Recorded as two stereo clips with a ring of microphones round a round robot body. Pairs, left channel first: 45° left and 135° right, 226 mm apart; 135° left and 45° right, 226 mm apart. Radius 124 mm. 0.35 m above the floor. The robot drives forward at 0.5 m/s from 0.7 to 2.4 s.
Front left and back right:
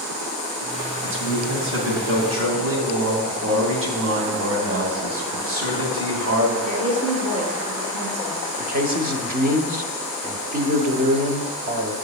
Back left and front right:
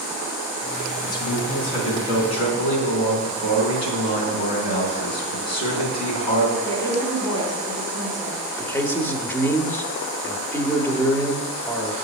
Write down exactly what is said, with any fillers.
movements have been felt trembling along a far-reaching line of our analysis, with certainty, heart. The cases of dreams, fever delirium are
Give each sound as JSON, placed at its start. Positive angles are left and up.
{"t": 1.0, "sound": "a man speaking", "azimuth_deg": -155, "distance_m": 2.0}
{"t": 6.7, "sound": "a woman speaking", "azimuth_deg": -145, "distance_m": 3.0}
{"t": 8.6, "sound": "a man speaking", "azimuth_deg": -145, "distance_m": 1.0}